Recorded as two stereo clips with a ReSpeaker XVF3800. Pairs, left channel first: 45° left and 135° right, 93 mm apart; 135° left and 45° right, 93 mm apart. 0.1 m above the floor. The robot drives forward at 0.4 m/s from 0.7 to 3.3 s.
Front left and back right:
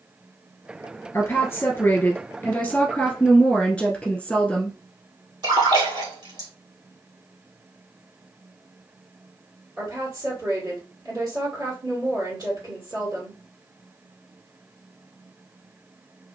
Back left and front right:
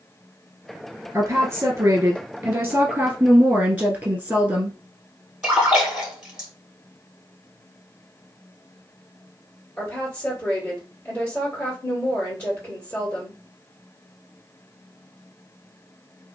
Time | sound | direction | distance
1.1 | a woman speaking | 5° right | 1.9 m
5.4 | a splash | 130° right | 2.5 m
9.8 | a woman speaking | 160° right | 2.5 m